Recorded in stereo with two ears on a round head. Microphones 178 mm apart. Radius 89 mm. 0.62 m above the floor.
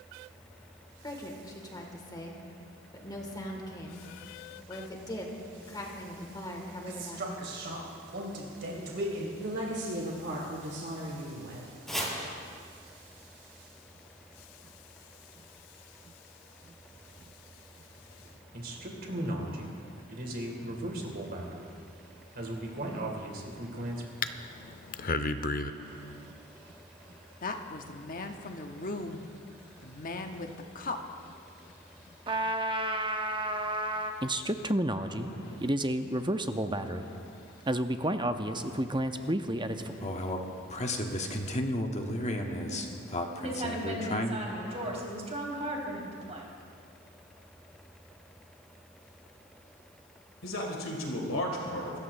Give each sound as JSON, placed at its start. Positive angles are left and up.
{"t": 1.0, "sound": "a woman speaking", "side_deg": 20, "distance_m": 2.5}
{"t": 6.9, "sound": "a man speaking", "side_deg": -60, "distance_m": 3.0}
{"t": 9.4, "sound": "a woman speaking", "side_deg": -60, "distance_m": 2.0}
{"t": 11.9, "sound": "chopping", "side_deg": 0, "distance_m": 4.0}
{"t": 18.5, "sound": "a man speaking", "side_deg": -50, "distance_m": 3.0}
{"t": 24.2, "sound": "breathing", "side_deg": 45, "distance_m": 0.5}
{"t": 27.4, "sound": "a woman speaking", "side_deg": 45, "distance_m": 1.1}
{"t": 32.3, "sound": "a trumpet", "side_deg": -25, "distance_m": 0.7}
{"t": 34.2, "sound": "a man speaking", "side_deg": -25, "distance_m": 0.6}
{"t": 40.0, "sound": "a man speaking", "side_deg": 35, "distance_m": 1.4}
{"t": 43.4, "sound": "a woman speaking", "side_deg": -35, "distance_m": 3.0}
{"t": 50.4, "sound": "a man speaking", "side_deg": 70, "distance_m": 3.0}